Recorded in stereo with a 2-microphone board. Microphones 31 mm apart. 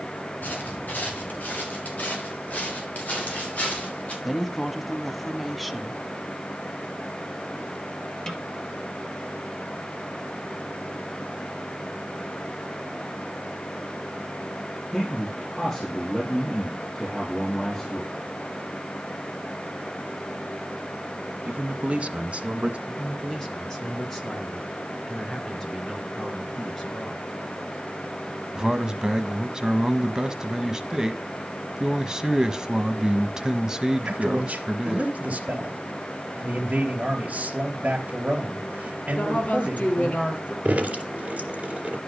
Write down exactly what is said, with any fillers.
Then he thought of the Reformation. Can't you possibly let me in to have one last look? Even the policeman slumbered. Even the policeman slumbered slyly, and there happened to be no prowling thieves around. Nevada's bag roads are among the best of any state, the only serious flaw being ten sage grouse per day. After this fell, the invading army slunk back to Rome, and some of us do in our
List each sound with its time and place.
0.4 s footsteps: 65° left (ahead or behind), 4 m; by 4.1 s 50° left (ahead or behind), 5.5 m
4.2 s a woman speaking: 5° left (ahead or behind), 1.3 m
8.3 s a snare drum: 25° left (ahead or behind), 1.5 m
14.9 s a man speaking: 15° left (ahead or behind), 4.5 m
21.4 s a man speaking: 45° right (ahead or behind), 1.4 m
22.9 s a man speaking: 15° left (ahead or behind), 3.5 m
28.6 s a man speaking: 20° right (ahead or behind), 1.1 m
34.0 s a man speaking: 50° right (ahead or behind), 3 m
39.2 s a woman speaking: 65° left (ahead or behind), 4 m
40.6 s dripping: 50° right (ahead or behind), 3 m